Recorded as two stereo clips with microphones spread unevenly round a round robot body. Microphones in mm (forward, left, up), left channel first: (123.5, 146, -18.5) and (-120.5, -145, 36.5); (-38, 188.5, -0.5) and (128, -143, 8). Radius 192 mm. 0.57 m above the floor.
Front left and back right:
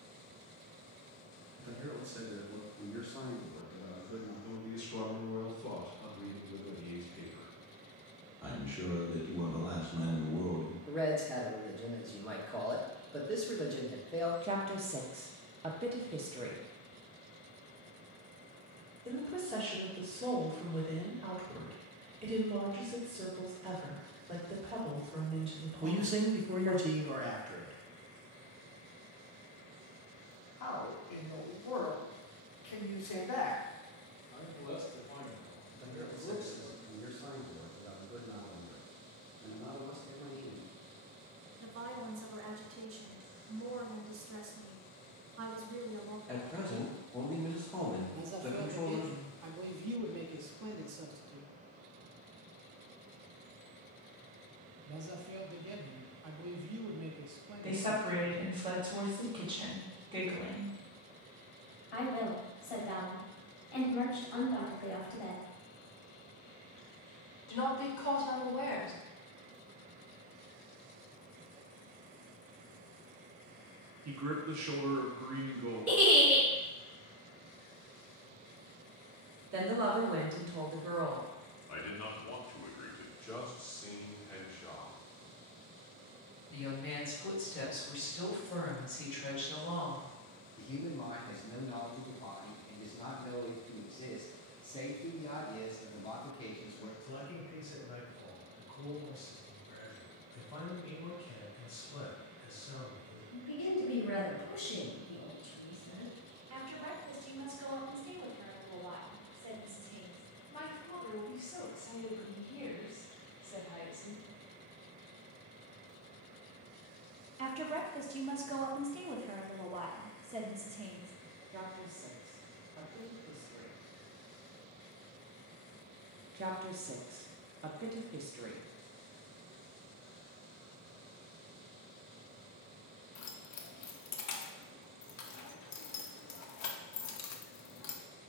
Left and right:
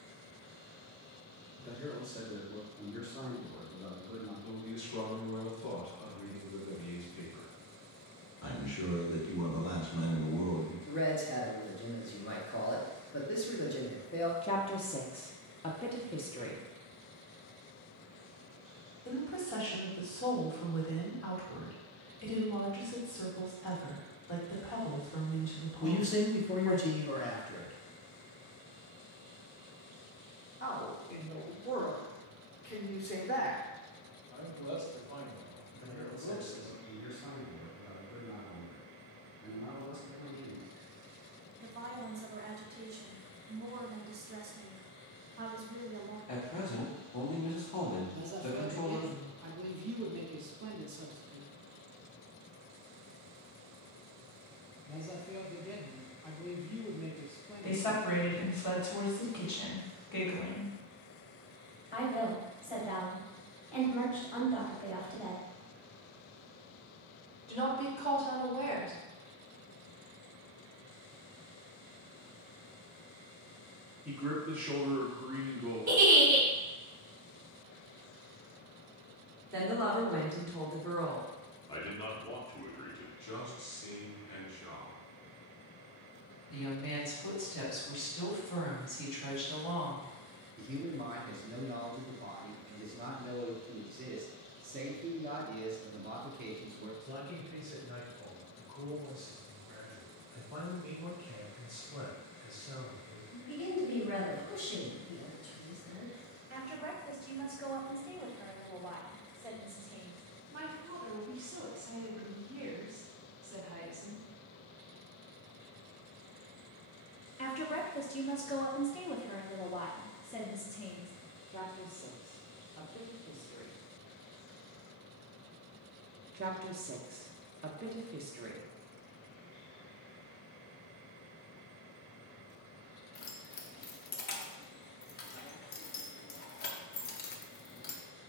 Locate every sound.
1.6 s a man speaking: 170° right, 1.4 m; by 4.3 s 35° left, 1.6 m
4.4 s a man speaking: 110° left, 2.0 m
8.4 s a man speaking: 140° left, 1.1 m
10.9 s a man speaking: 120° left, 1.0 m
14.4 s a woman speaking: 160° left, 0.6 m
19.1 s a woman speaking: 150° left, 1.5 m
25.8 s a man speaking: 160° left, 0.7 m
30.6 s a man speaking: 60° left, 1.4 m
34.3 s a man speaking: 100° left, 1.5 m
35.7 s a man speaking: 160° left, 1.5 m
41.6 s a woman speaking: 95° right, 0.7 m
46.3 s a man speaking: 130° left, 0.9 m
48.1 s a man speaking: 100° right, 0.7 m
54.9 s a man speaking: 160° right, 0.7 m
57.6 s a woman speaking: 150° left, 1.5 m
61.9 s a woman speaking: 50° left, 2 m
67.5 s a woman speaking: 50° left, 1.7 m
74.0 s a man speaking: 150° right, 0.8 m
75.9 s a giggle: 30° right, 1.3 m
79.5 s a woman speaking: 165° right, 1.7 m
81.7 s a man speaking: 45° left, 1.1 m
83.2 s a man speaking: 125° left, 1.4 m
86.5 s a woman speaking: 95° left, 2.0 m
90.6 s a man speaking: 10° right, 1.2 m
97.0 s a man speaking: 70° left, 2 m
103.3 s a woman speaking: 95° left, 2 m
106.5 s a woman speaking: straight behind, 1.4 m
110.5 s a woman speaking: 10° right, 1.0 m
117.4 s a woman speaking: 160° left, 0.6 m
121.5 s a woman speaking: 170° left, 1.3 m
126.3 s a woman speaking: 80° right, 0.6 m
133.2 s keys jangling: 60° left, 0.5 m